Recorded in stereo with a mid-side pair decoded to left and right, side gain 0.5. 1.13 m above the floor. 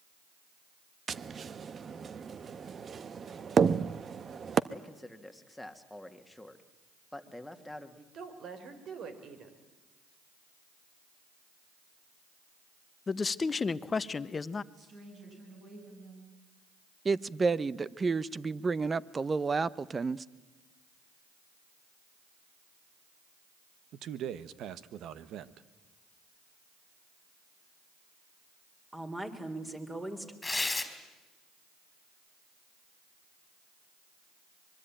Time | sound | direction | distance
1.1 | tapping | 40° right | 0.8 m
4.7 | a man speaking | 5° left | 2.5 m
8.1 | a woman speaking | 55° right | 4 m
13.1 | a man speaking | 30° left | 1.0 m
14.7 | a woman speaking | 55° right | 8.5 m
17.1 | a woman speaking | 25° right | 0.8 m
23.9 | a man speaking | 65° right | 1.2 m
28.9 | a woman speaking | 10° right | 3.5 m
30.4 | tearing paper | 15° left | 3.5 m